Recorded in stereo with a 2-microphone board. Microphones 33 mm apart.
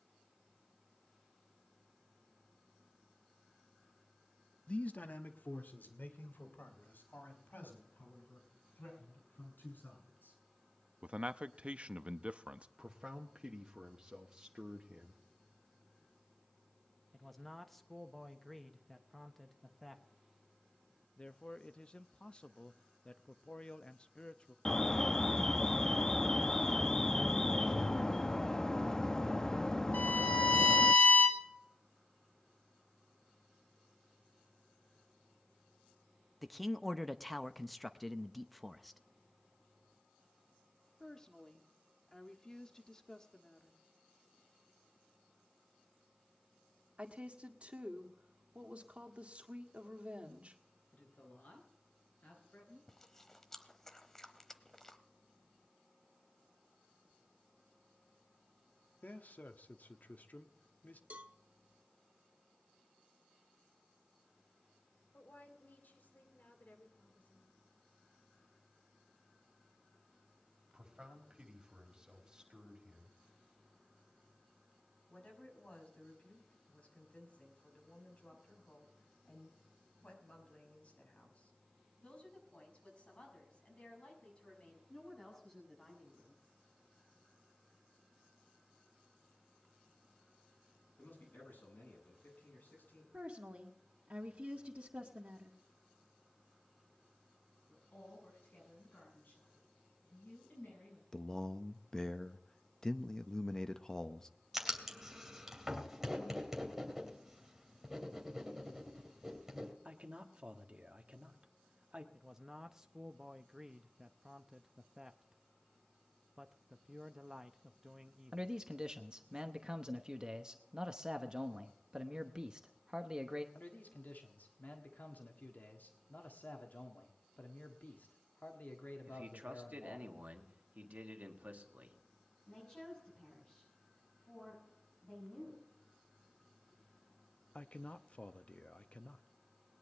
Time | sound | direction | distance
4.7 | a man speaking | 40° left (ahead or behind) | 0.7 m
11.0 | a man speaking | 35° right (ahead or behind) | 0.5 m
12.8 | a man speaking | 20° right (ahead or behind) | 1.2 m
17.1 | a man speaking | 5° left (ahead or behind) | 1.1 m
21.2 | a man speaking | 35° left (ahead or behind) | 0.6 m
24.6 | an alarm | 25° left (ahead or behind) | 0.6 m
29.9 | a violin | 60° left (ahead or behind) | 2.5 m
36.4 | a man speaking | 5° left (ahead or behind) | 0.6 m
41.0 | a woman speaking | 20° left (ahead or behind) | 1.4 m
47.0 | a woman speaking | 40° right (ahead or behind) | 1.7 m
50.9 | a man speaking | 60° left (ahead or behind) | 10 m
52.9 | chewing | 15° left (ahead or behind) | 1.0 m
59.0 | a man speaking | 70° left (ahead or behind) | 1.2 m
61.1 | a cowbell | 55° right (ahead or behind) | 0.7 m
65.1 | a woman speaking | 75° left (ahead or behind) | 3 m
70.7 | a man speaking | 20° right (ahead or behind) | 4.5 m
75.1 | a woman speaking | 45° left (ahead or behind) | 5.5 m
82.0 | a woman speaking | 40° left (ahead or behind) | 6 m
84.9 | a woman speaking | 10° left (ahead or behind) | 7 m
91.0 | a man speaking | 75° left (ahead or behind) | 9 m
93.1 | a woman speaking | 55° right (ahead or behind) | 1.8 m
97.7 | a woman speaking | 70° left (ahead or behind) | 7.5 m
101.1 | a man speaking | 20° left (ahead or behind) | 0.7 m
104.5 | writing | 10° right (ahead or behind) | 2.5 m
109.8 | a man speaking | 35° right (ahead or behind) | 1.7 m
112.1 | a man speaking | 10° right (ahead or behind) | 0.6 m
118.3 | a man speaking | 20° right (ahead or behind) | 0.9 m
123.5 | a man speaking | 70° left (ahead or behind) | 1.6 m
129.1 | a man speaking | 55° right (ahead or behind) | 1.8 m
132.5 | a woman speaking | 35° left (ahead or behind) | 6.5 m
137.6 | a man speaking | 45° left (ahead or behind) | 0.7 m